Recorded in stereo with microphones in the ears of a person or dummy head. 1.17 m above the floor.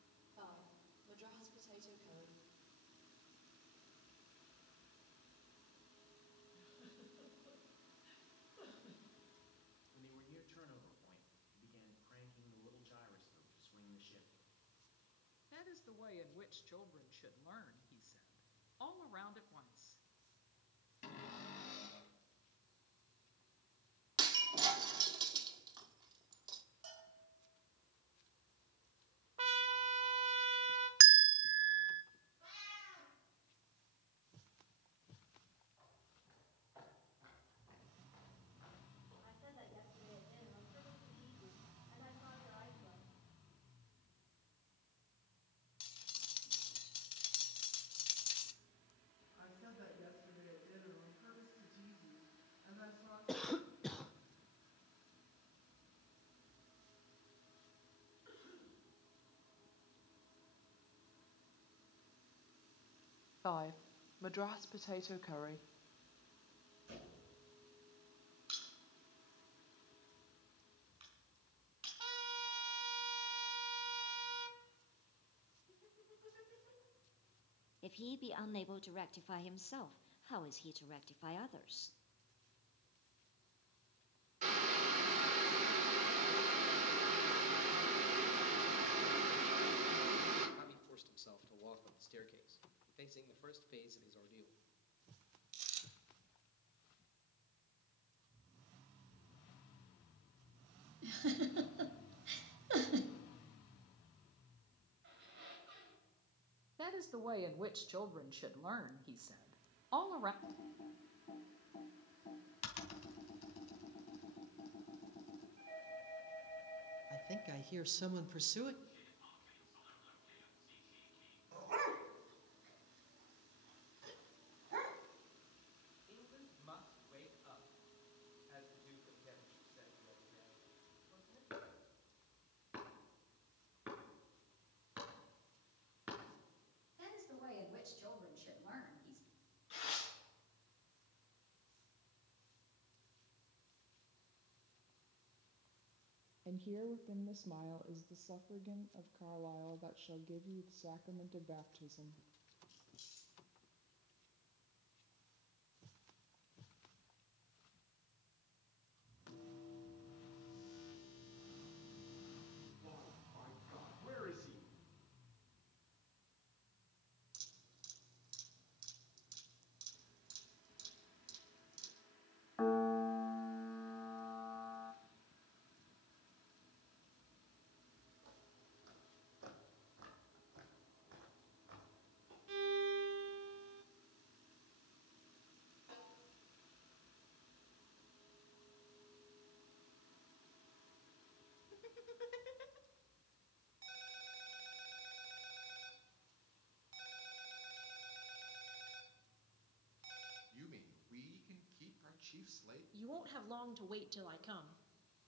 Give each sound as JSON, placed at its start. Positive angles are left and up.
{"t": 0.4, "sound": "a woman speaking", "side_deg": -40, "distance_m": 7.0}
{"t": 6.5, "sound": "a giggle", "side_deg": 5, "distance_m": 5.5}
{"t": 9.9, "sound": "a man speaking", "side_deg": 60, "distance_m": 3.0}
{"t": 15.5, "sound": "a woman speaking", "side_deg": 60, "distance_m": 1.0}
{"t": 21.0, "sound": "a cupboard door", "side_deg": 50, "distance_m": 3.0}
{"t": 24.2, "sound": "breaking glass", "side_deg": -25, "distance_m": 1.1}
{"t": 26.8, "sound": "a bell", "side_deg": -70, "distance_m": 4.5}
{"t": 29.4, "sound": "a trumpet", "side_deg": -30, "distance_m": 0.8}
{"t": 31.0, "sound": "a bell", "side_deg": -65, "distance_m": 0.5}
{"t": 32.4, "sound": "a cat meowing", "side_deg": -25, "distance_m": 9.0}
{"t": 35.8, "sound": "footsteps", "side_deg": -5, "distance_m": 8.0}
{"t": 39.2, "sound": "a woman speaking", "side_deg": -20, "distance_m": 6.0}
{"t": 45.8, "sound": "cutlery clinking", "side_deg": 35, "distance_m": 0.7}
{"t": 49.3, "sound": "a woman speaking", "side_deg": -60, "distance_m": 8.5}
{"t": 53.3, "sound": "a cough", "side_deg": 0, "distance_m": 0.6}
{"t": 58.2, "sound": "a cough", "side_deg": -10, "distance_m": 8.5}
{"t": 63.4, "sound": "a woman speaking", "side_deg": 25, "distance_m": 0.5}
{"t": 66.9, "sound": "a door slam", "side_deg": -60, "distance_m": 8.5}
{"t": 68.5, "sound": "a pop", "side_deg": -25, "distance_m": 4.5}
{"t": 72.0, "sound": "a trumpet", "side_deg": -30, "distance_m": 1.9}
{"t": 75.7, "sound": "laughter", "side_deg": -45, "distance_m": 10.0}
{"t": 77.8, "sound": "a woman speaking", "side_deg": 30, "distance_m": 0.6}
{"t": 84.4, "sound": "boiling", "side_deg": -50, "distance_m": 2.5}
{"t": 90.6, "sound": "a man speaking", "side_deg": 55, "distance_m": 1.6}
{"t": 95.5, "sound": "a dropped coin", "side_deg": -45, "distance_m": 1.7}
{"t": 101.0, "sound": "a giggle", "side_deg": -75, "distance_m": 1.2}
{"t": 105.0, "sound": "a squeak", "side_deg": -55, "distance_m": 4.5}
{"t": 106.8, "sound": "a woman speaking", "side_deg": -20, "distance_m": 0.8}
{"t": 110.4, "sound": "typing on a keyboard", "side_deg": 40, "distance_m": 3.0}
{"t": 115.6, "sound": "a doorbell", "side_deg": -40, "distance_m": 7.5}
{"t": 117.1, "sound": "a woman speaking", "side_deg": -45, "distance_m": 0.8}
{"t": 118.8, "sound": "whispering", "side_deg": 70, "distance_m": 3.0}
{"t": 121.5, "sound": "a dog barking", "side_deg": -60, "distance_m": 1.9}
{"t": 126.1, "sound": "a man speaking", "side_deg": 0, "distance_m": 5.0}
{"t": 131.5, "sound": "chopping", "side_deg": -5, "distance_m": 5.0}
{"t": 137.0, "sound": "a woman speaking", "side_deg": -75, "distance_m": 6.5}
{"t": 139.7, "sound": "tearing paper", "side_deg": 45, "distance_m": 3.0}
{"t": 146.4, "sound": "a woman speaking", "side_deg": -35, "distance_m": 0.6}
{"t": 152.7, "sound": "keys jangling", "side_deg": 90, "distance_m": 2.5}
{"t": 159.3, "sound": "a microwave", "side_deg": 75, "distance_m": 3.0}
{"t": 162.8, "sound": "a man speaking", "side_deg": -40, "distance_m": 7.5}
{"t": 167.3, "sound": "dripping", "side_deg": -35, "distance_m": 7.0}
{"t": 172.6, "sound": "a piano", "side_deg": 10, "distance_m": 1.4}
{"t": 178.2, "sound": "footsteps", "side_deg": -55, "distance_m": 2.0}
{"t": 182.5, "sound": "a violin", "side_deg": -80, "distance_m": 0.8}
{"t": 185.9, "sound": "a snare drum", "side_deg": -55, "distance_m": 7.5}
{"t": 191.7, "sound": "laughter", "side_deg": 60, "distance_m": 2.0}
{"t": 193.8, "sound": "a ringtone", "side_deg": -70, "distance_m": 1.7}
{"t": 200.5, "sound": "a man speaking", "side_deg": -65, "distance_m": 1.3}
{"t": 202.9, "sound": "a woman speaking", "side_deg": -25, "distance_m": 0.9}